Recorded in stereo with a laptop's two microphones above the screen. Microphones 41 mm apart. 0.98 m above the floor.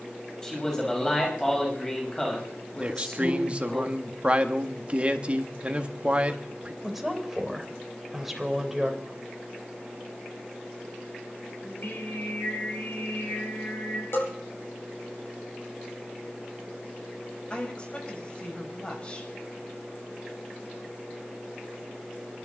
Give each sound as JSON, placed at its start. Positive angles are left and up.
{"t": 0.4, "sound": "a man speaking", "side_deg": 15, "distance_m": 5.5}
{"t": 2.8, "sound": "a man speaking", "side_deg": -30, "distance_m": 1.6}
{"t": 6.8, "sound": "a woman speaking", "side_deg": -5, "distance_m": 3.5}
{"t": 11.6, "sound": "singing", "side_deg": 60, "distance_m": 3.0}
{"t": 14.1, "sound": "a bell", "side_deg": 75, "distance_m": 7.5}
{"t": 17.5, "sound": "a woman speaking", "side_deg": 30, "distance_m": 6.0}